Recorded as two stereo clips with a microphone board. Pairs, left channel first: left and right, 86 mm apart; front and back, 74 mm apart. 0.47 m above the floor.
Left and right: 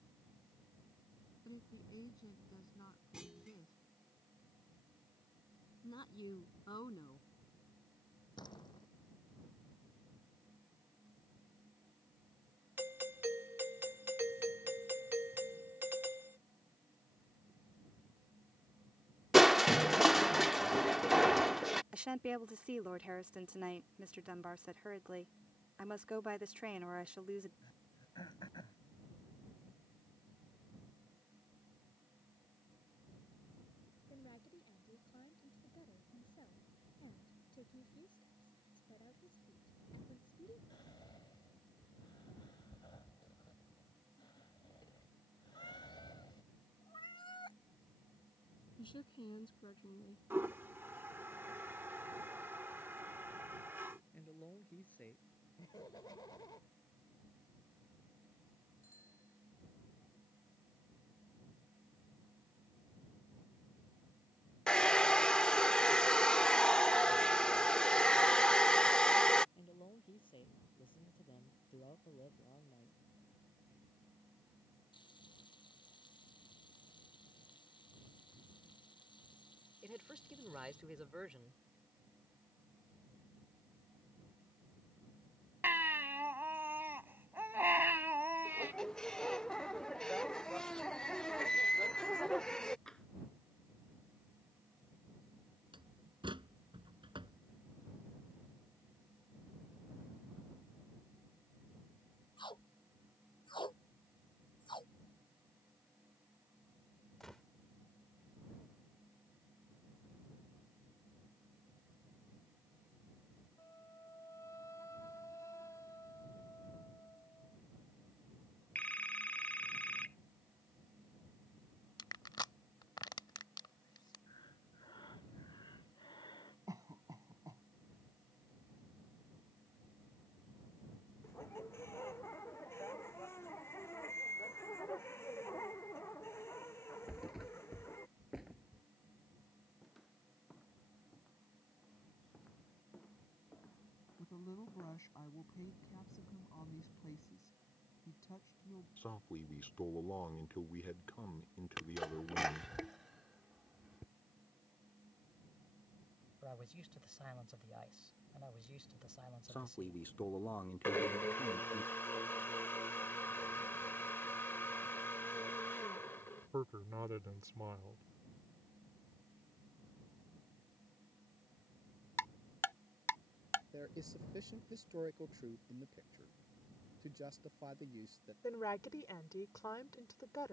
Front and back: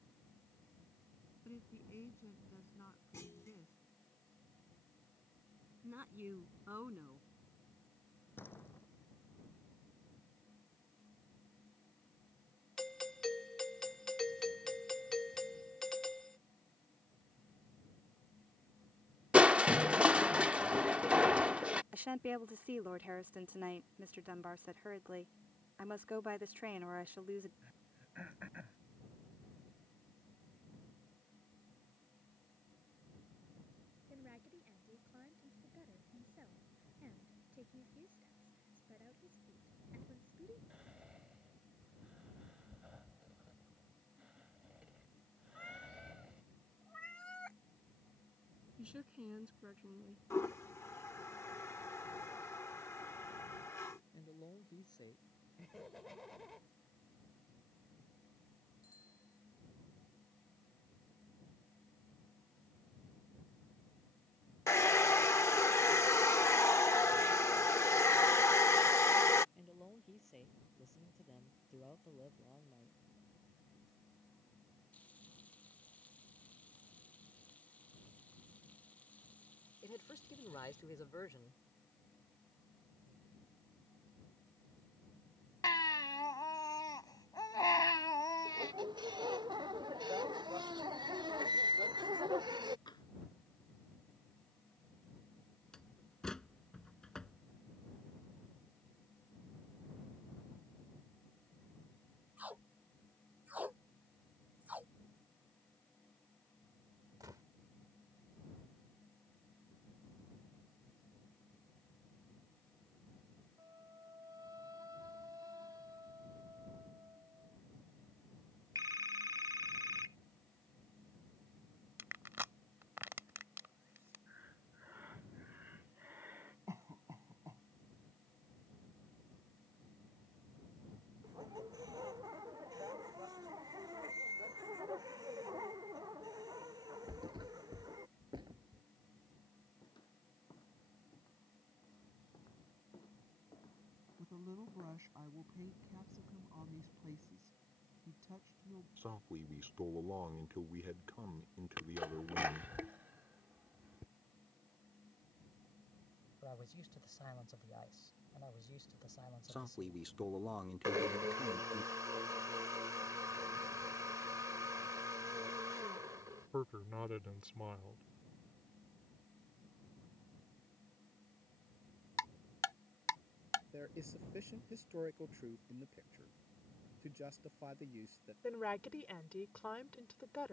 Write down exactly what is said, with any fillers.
But if the agent does not pre-exist... Not you. Oh, no. I shan't be able to see Lord Harriston tonight, Mister Dunbar said hurriedly. I must go by this train or I shall lose it. Then Raggedy Andy climbed into the gutter himself and, taking a few steps, spread out his feet and went speeding... He shook hands grudgingly. And alone he's safe. And alone he's safe, listening to them throughout the livelong night. It had first given rise to his aversion. With a little brush, I will paint capsicum on these places. He touched no... Softly we stole along until we had come into the other wing. But I was used to the silence of the ice, and I was used to the silence of Softly the sea. we stole along until we had come... Parker nodded and smiled. There is sufficient historical truth in the picture to justify the use that... Then Raggedy Andy climbed into the gutter.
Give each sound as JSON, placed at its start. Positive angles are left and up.
{"t": 1.4, "sound": "a woman speaking", "azimuth_deg": 55}
{"t": 3.1, "sound": "a clunk", "azimuth_deg": -15}
{"t": 5.8, "sound": "a woman speaking", "azimuth_deg": 115}
{"t": 8.4, "sound": "a door slam", "azimuth_deg": 60}
{"t": 12.8, "sound": "a doorbell", "azimuth_deg": -80}
{"t": 19.3, "sound": "crushing", "azimuth_deg": -170}
{"t": 21.9, "sound": "a woman speaking", "azimuth_deg": -150}
{"t": 27.6, "sound": "throat clearing", "azimuth_deg": 110}
{"t": 34.1, "sound": "a woman speaking", "azimuth_deg": 115}
{"t": 40.7, "sound": "whispering", "azimuth_deg": 105}
{"t": 45.5, "sound": "a cat meowing", "azimuth_deg": 75}
{"t": 48.8, "sound": "a woman speaking", "azimuth_deg": 105}
{"t": 50.3, "sound": "a toilet flushing", "azimuth_deg": -35}
{"t": 54.1, "sound": "a man speaking", "azimuth_deg": 20}
{"t": 55.6, "sound": "laughter", "azimuth_deg": 85}
{"t": 58.8, "sound": "a bicycle bell", "azimuth_deg": 40}
{"t": 64.7, "sound": "a hair dryer", "azimuth_deg": 15}
{"t": 69.5, "sound": "a man speaking", "azimuth_deg": 85}
{"t": 74.9, "sound": "frying", "azimuth_deg": 70}
{"t": 79.8, "sound": "a man speaking", "azimuth_deg": -15}
{"t": 85.6, "sound": "a baby crying", "azimuth_deg": -25}
{"t": 88.5, "sound": "a squeak", "azimuth_deg": 170}
{"t": 92.9, "sound": "tapping", "azimuth_deg": 10}
{"t": 95.7, "sound": "a door slam", "azimuth_deg": -80}
{"t": 102.4, "sound": "tape being pulled", "azimuth_deg": 110}
{"t": 107.2, "sound": "a gunshot", "azimuth_deg": 175}
{"t": 113.6, "sound": "a flute", "azimuth_deg": 145}
{"t": 118.8, "sound": "a phone ringing", "azimuth_deg": 160}
{"t": 122.0, "sound": "crushing", "azimuth_deg": 125}
{"t": 124.3, "sound": "breathing", "azimuth_deg": 115}
{"t": 126.7, "sound": "a cough", "azimuth_deg": -135}
{"t": 131.2, "sound": "a squeak", "azimuth_deg": 150}
{"t": 137.1, "sound": "a thud", "azimuth_deg": -175}
{"t": 139.8, "sound": "footsteps", "azimuth_deg": 0}
{"t": 144.2, "sound": "a woman speaking", "azimuth_deg": 135}
{"t": 149.0, "sound": "a man speaking", "azimuth_deg": 145}
{"t": 151.8, "sound": "a sneeze", "azimuth_deg": -170}
{"t": 156.4, "sound": "a man speaking", "azimuth_deg": -10}
{"t": 159.5, "sound": "a man speaking", "azimuth_deg": 105}
{"t": 160.8, "sound": "a blender", "azimuth_deg": 150}
{"t": 166.5, "sound": "a man speaking", "azimuth_deg": -110}
{"t": 172.2, "sound": "ticking", "azimuth_deg": 35}
{"t": 173.7, "sound": "a man speaking", "azimuth_deg": -130}
{"t": 178.4, "sound": "a woman speaking", "azimuth_deg": 65}